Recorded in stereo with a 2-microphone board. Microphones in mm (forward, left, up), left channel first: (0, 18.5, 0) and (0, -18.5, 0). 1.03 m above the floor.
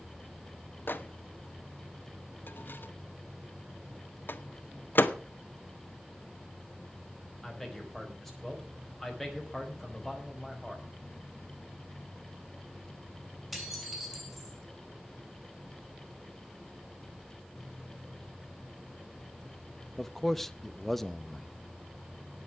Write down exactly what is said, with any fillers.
I beg your pardon, Miss Quill. I beg your pardon from the bottom of my heart. Of course, it was all right.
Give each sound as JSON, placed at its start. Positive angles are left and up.
{"t": 0.9, "sound": "a microwave", "side_deg": 70, "distance_m": 1.1}
{"t": 7.4, "sound": "a man speaking", "side_deg": 5, "distance_m": 4.5}
{"t": 13.5, "sound": "dishes clattering", "side_deg": -5, "distance_m": 7.5}
{"t": 20.0, "sound": "a man speaking", "side_deg": 5, "distance_m": 0.8}